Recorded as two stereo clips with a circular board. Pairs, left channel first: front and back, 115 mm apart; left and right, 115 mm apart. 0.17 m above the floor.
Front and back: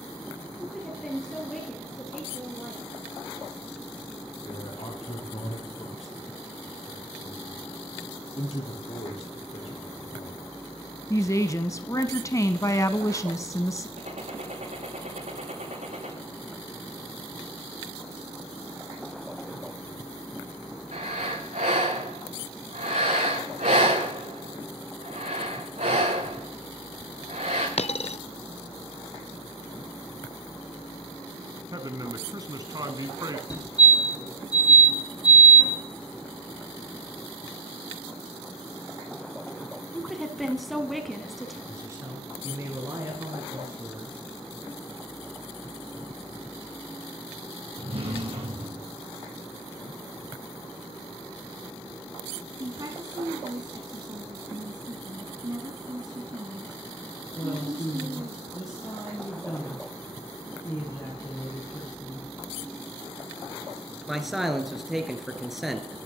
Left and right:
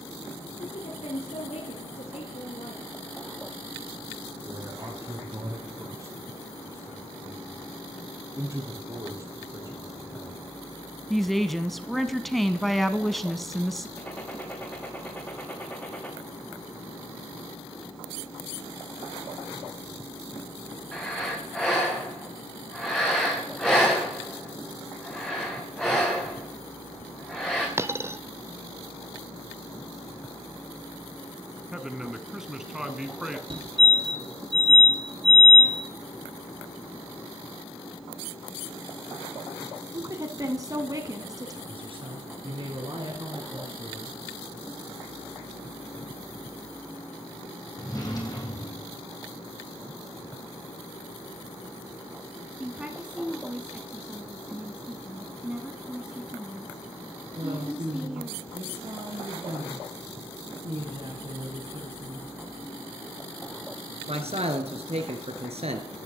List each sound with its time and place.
0.6 s a woman speaking: 90° left, 4 m
4.5 s a man speaking: 30° right, 5 m
11.1 s a woman speaking: 5° left, 1.1 m
14.0 s a gunshot: 165° left, 10 m
20.9 s breathing: 175° left, 6.5 m
27.8 s a dropped coin: 20° right, 0.6 m
31.7 s a man speaking: 170° right, 1.7 m
33.5 s a fire alarm: 50° right, 8 m
39.9 s a woman speaking: 90° right, 1.8 m
41.7 s a man speaking: 120° right, 3 m
47.8 s a drawer: 150° left, 4.5 m
52.6 s a woman speaking: 165° right, 1.7 m
57.4 s a woman speaking: 55° right, 6.5 m
64.1 s a man speaking: 90° right, 2 m